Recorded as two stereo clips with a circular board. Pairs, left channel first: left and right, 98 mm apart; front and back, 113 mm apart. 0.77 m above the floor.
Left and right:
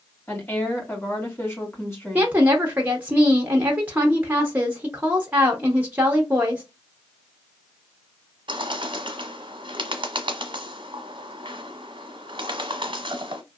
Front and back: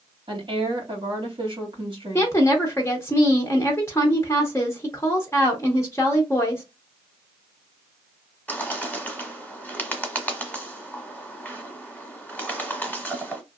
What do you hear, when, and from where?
0.3 s a woman speaking: 150° left, 1.5 m
2.1 s a woman speaking: 35° right, 0.7 m
8.5 s a bird: 75° right, 0.9 m